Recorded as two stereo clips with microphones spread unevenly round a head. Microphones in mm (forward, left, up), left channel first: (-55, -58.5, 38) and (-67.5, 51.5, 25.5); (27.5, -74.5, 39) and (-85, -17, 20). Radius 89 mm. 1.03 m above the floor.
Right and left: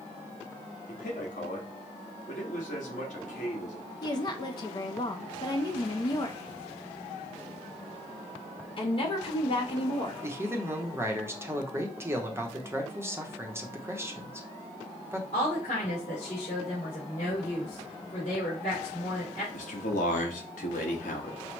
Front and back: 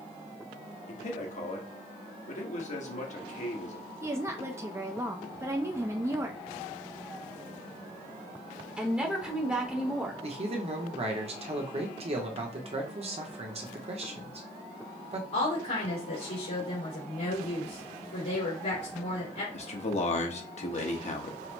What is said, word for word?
A pit, I call it. But it was as much a cave as a... He has not lived here very long, but I knew him in New York. And never coming back anymore. The heathen Roman writers tell a great deal about the dreadful sufferings of the Christians. But all the kindness that she showed them was of no use, for they were vexed more than ever. Mister Villars to Lady Howard.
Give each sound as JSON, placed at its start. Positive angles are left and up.
{"t": 0.9, "sound": "a man speaking", "azimuth_deg": -55, "distance_m": 1.3}
{"t": 4.0, "sound": "a woman speaking", "azimuth_deg": -140, "distance_m": 0.6}
{"t": 8.8, "sound": "a woman speaking", "azimuth_deg": -125, "distance_m": 0.9}
{"t": 10.2, "sound": "a man speaking", "azimuth_deg": 155, "distance_m": 0.9}
{"t": 15.3, "sound": "a woman speaking", "azimuth_deg": -45, "distance_m": 2.5}
{"t": 19.5, "sound": "a man speaking", "azimuth_deg": -65, "distance_m": 1.1}